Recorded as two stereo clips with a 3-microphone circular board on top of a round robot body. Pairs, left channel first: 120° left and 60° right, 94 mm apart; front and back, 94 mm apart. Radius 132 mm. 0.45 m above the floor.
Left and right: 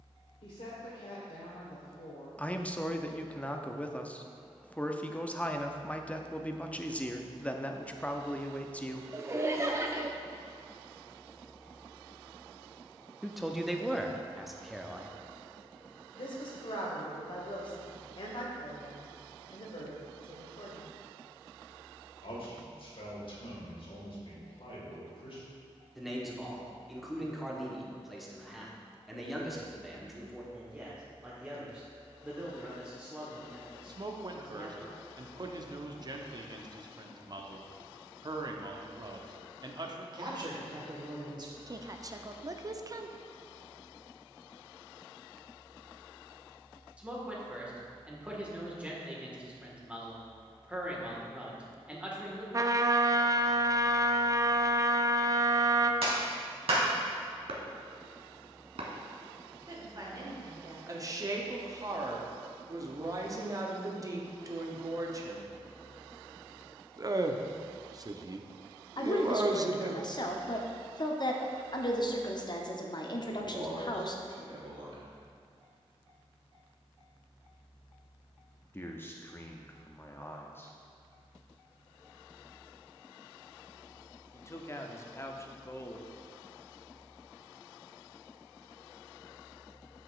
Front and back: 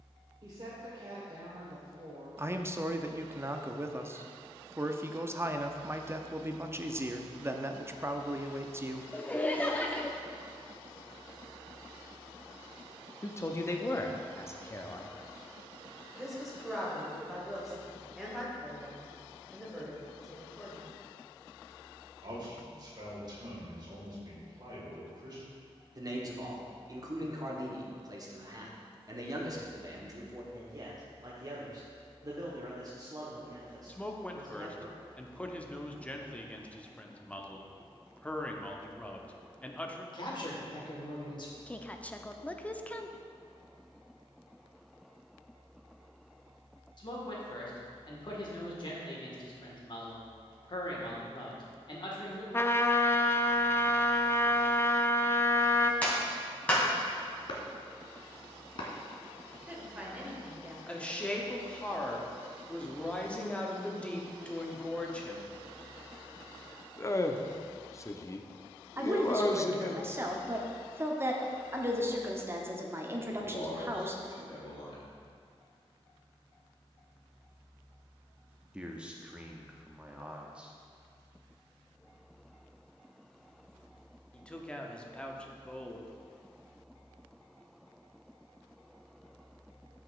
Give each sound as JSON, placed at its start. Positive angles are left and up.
{"t": 0.4, "sound": "a woman speaking", "azimuth_deg": 135, "distance_m": 2.0}
{"t": 2.4, "sound": "a man speaking", "azimuth_deg": 175, "distance_m": 0.7}
{"t": 9.1, "sound": "laughter", "azimuth_deg": -55, "distance_m": 0.8}
{"t": 13.2, "sound": "a man speaking", "azimuth_deg": 25, "distance_m": 0.8}
{"t": 16.1, "sound": "a woman speaking", "azimuth_deg": 90, "distance_m": 2.0}
{"t": 22.2, "sound": "a man speaking", "azimuth_deg": 140, "distance_m": 2.5}
{"t": 25.9, "sound": "a man speaking", "azimuth_deg": -145, "distance_m": 1.8}
{"t": 30.5, "sound": "a man speaking", "azimuth_deg": -135, "distance_m": 1.3}
{"t": 33.9, "sound": "a man speaking", "azimuth_deg": -70, "distance_m": 1.1}
{"t": 40.1, "sound": "a man speaking", "azimuth_deg": -25, "distance_m": 2.0}
{"t": 41.7, "sound": "a woman speaking", "azimuth_deg": -65, "distance_m": 0.8}
{"t": 47.0, "sound": "a man speaking", "azimuth_deg": 15, "distance_m": 2.0}
{"t": 52.5, "sound": "a trumpet", "azimuth_deg": -45, "distance_m": 0.7}
{"t": 56.0, "sound": "a clap", "azimuth_deg": -75, "distance_m": 3.5}
{"t": 57.5, "sound": "chopping", "azimuth_deg": -35, "distance_m": 1.3}
{"t": 59.5, "sound": "a woman speaking", "azimuth_deg": -105, "distance_m": 2.0}
{"t": 60.9, "sound": "a woman speaking", "azimuth_deg": -70, "distance_m": 1.4}
{"t": 67.0, "sound": "a man speaking", "azimuth_deg": -40, "distance_m": 0.9}
{"t": 69.0, "sound": "a woman speaking", "azimuth_deg": 125, "distance_m": 1.2}
{"t": 73.4, "sound": "a man speaking", "azimuth_deg": -30, "distance_m": 3.0}
{"t": 78.7, "sound": "a man speaking", "azimuth_deg": 115, "distance_m": 0.9}
{"t": 84.3, "sound": "a man speaking", "azimuth_deg": 75, "distance_m": 1.0}